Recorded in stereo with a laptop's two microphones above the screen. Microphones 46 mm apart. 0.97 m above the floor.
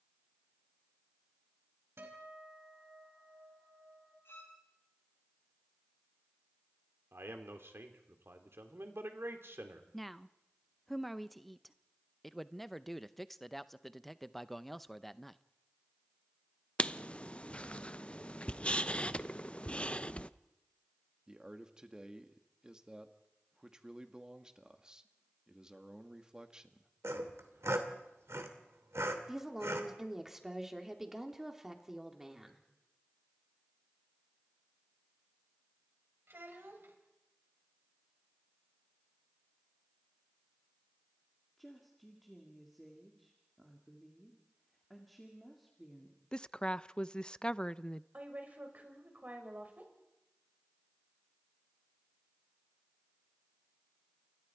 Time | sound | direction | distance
2.0 | a guitar | 65° right (ahead or behind) | 4.5 m
4.2 | a violin | 65° left (ahead or behind) | 6.5 m
7.1 | a man speaking | 60° right (ahead or behind) | 3 m
9.9 | a woman speaking | centre (ahead or behind) | 0.6 m
12.2 | a man speaking | 5° left (ahead or behind) | 0.5 m
16.8 | writing | 25° left (ahead or behind) | 0.6 m
21.3 | a man speaking | 15° right (ahead or behind) | 2 m
27.0 | sawing | 75° right (ahead or behind) | 2.5 m
29.3 | a woman speaking | 10° right (ahead or behind) | 3 m
36.3 | a child speaking | 55° right (ahead or behind) | 4.5 m
41.6 | a woman speaking | centre (ahead or behind) | 2 m
46.3 | a woman speaking | 20° left (ahead or behind) | 0.6 m
48.1 | a woman speaking | 35° right (ahead or behind) | 5.5 m